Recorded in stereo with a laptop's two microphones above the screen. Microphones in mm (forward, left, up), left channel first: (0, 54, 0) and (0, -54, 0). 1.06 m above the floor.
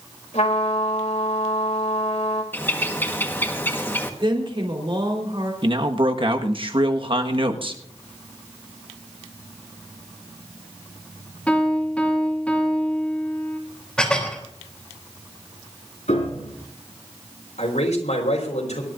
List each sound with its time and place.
0.3 s a trumpet: 85° left, 3.5 m
2.5 s a bird: 20° left (ahead or behind), 1.2 m
4.2 s a woman speaking: 45° right (ahead or behind), 4 m
5.6 s a man speaking: 50° right (ahead or behind), 1.5 m
11.5 s a piano: 10° left (ahead or behind), 3 m
14.0 s dishes clattering: 5° left (ahead or behind), 3 m
16.1 s a piano: 80° left, 5 m
17.6 s a man speaking: 85° left, 4.5 m